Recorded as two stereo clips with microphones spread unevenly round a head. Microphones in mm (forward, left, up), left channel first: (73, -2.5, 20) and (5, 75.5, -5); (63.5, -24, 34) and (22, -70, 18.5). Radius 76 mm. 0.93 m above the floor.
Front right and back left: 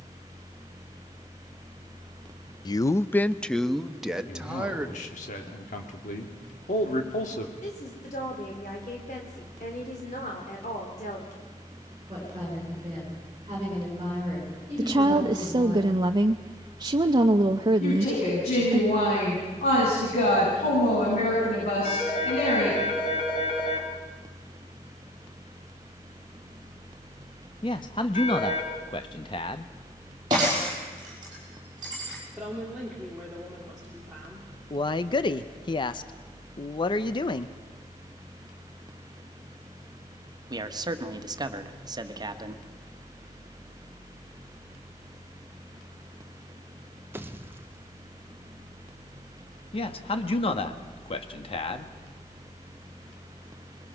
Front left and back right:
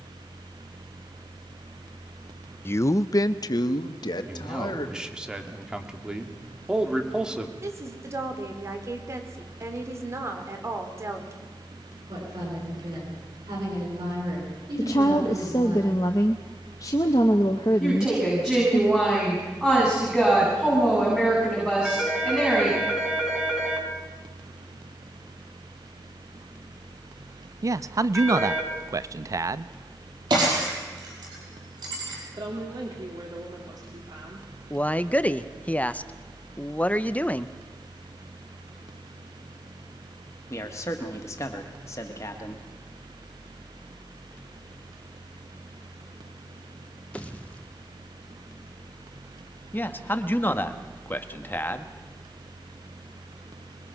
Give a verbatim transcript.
You've been too dead tired, she said uncomfortably. Oh, repulsive. This is the doll baby I gave Betsy, and it is not at all delicate. What fun it had been, having an admirer. The child is so good and loving. She went on a little further. You take a genuine, honest-to-God, homo-American of us, and there ain't... Yes, how did you know that? Questioned Tad. Why, goody, he asked. What are you doing? We are certainly discovered, said the captain. Yes, how did you know that? Questioned Tad.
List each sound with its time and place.
2.6 s a man speaking: 5° right, 0.6 m; by 5.3 s 60° left, 1.9 m
4.3 s a man speaking: 55° right, 2.5 m
7.6 s a woman speaking: 95° right, 3 m
12.1 s a woman speaking: 160° right, 9 m
14.8 s a woman speaking: 95° left, 0.8 m
17.8 s a woman speaking: 50° right, 8.5 m
21.8 s a phone ringing: 50° right, 5.5 m
27.6 s a man speaking: 110° right, 0.7 m
30.3 s breaking glass: 165° right, 5.5 m
32.4 s a woman speaking: 145° right, 2.5 m
34.7 s a man speaking: 25° right, 0.7 m
40.5 s a man speaking: 100° left, 1.5 m
47.1 s a pop: 125° left, 1.0 m
49.7 s a man speaking: 15° right, 1.6 m